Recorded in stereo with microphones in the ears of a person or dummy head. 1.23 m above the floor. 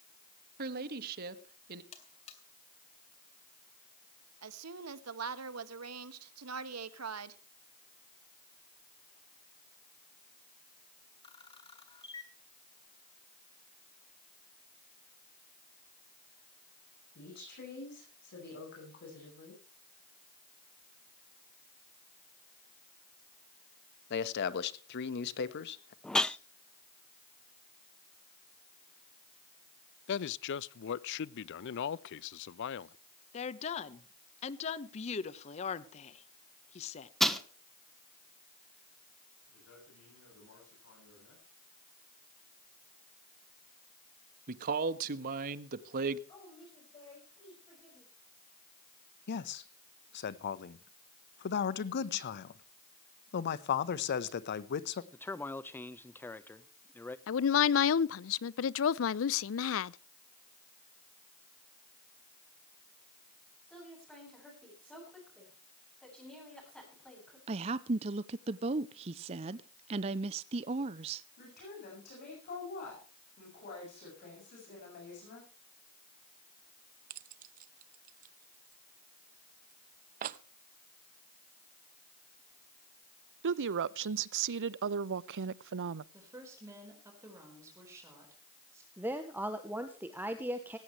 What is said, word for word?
Her ladyship, in... As soon as the latter was arranged, Thénardier cried, "Beech trees?" said the oak inquisitively. They established three newspapers. That is just what should be done in all cases of violence. They're done, and done beautifully, aren't they? He said. Is that the meaning of the Marseillaise baronet? We called to mind the plague. Oh, Missus Barry, please forgive me. Yes, said Pauline, for thou art a good child. Though my father says that thy wits are... The turmoil changed in character. Direct... I wouldn't mind my own punishment, but it drove my Lucy mad. Sylvia sprang to her feet so quickly that she nearly upset the plate cook. I happened to look at the boat, he said, and I missed the oars. Return them to me for what? Inquired Sir Francis in amazement. To the eruption succeeded other volcanic phenomena. The first men up the rungs were shot. Then, all at once, the idea came.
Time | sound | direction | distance
0.6 | a woman speaking | 55° right (ahead or behind) | 1.9 m
1.9 | a buzzer | 35° left (ahead or behind) | 2.5 m
4.4 | a woman speaking | 85° right | 1.4 m
11.2 | a camera shutter | 30° left (ahead or behind) | 1.6 m
17.1 | a woman speaking | 60° left (ahead or behind) | 10 m
24.1 | a man speaking | 60° left (ahead or behind) | 1.4 m
26.0 | a whoosh | 5° left (ahead or behind) | 0.5 m
30.1 | a man speaking | 65° left (ahead or behind) | 0.7 m
33.3 | a woman speaking | 35° left (ahead or behind) | 1.2 m
37.2 | crushing | centre (ahead or behind) | 1.1 m
39.5 | a man speaking | 80° left | 10 m
44.5 | a man speaking | 50° right (ahead or behind) | 1.3 m
46.3 | a woman speaking | 30° left (ahead or behind) | 6 m
49.3 | a man speaking | 60° left (ahead or behind) | 1.1 m
55.1 | a man speaking | 10° left (ahead or behind) | 1.1 m
57.3 | a woman speaking | 60° left (ahead or behind) | 0.7 m
63.7 | a woman speaking | 10° left (ahead or behind) | 8.5 m
67.5 | a woman speaking | 30° right (ahead or behind) | 0.5 m
71.4 | a woman speaking | 55° left (ahead or behind) | 8 m
77.1 | keys jangling | 45° right (ahead or behind) | 0.6 m
83.4 | a woman speaking | 65° right (ahead or behind) | 0.6 m
86.1 | a woman speaking | 20° right (ahead or behind) | 5 m
89.0 | a woman speaking | 10° right (ahead or behind) | 0.9 m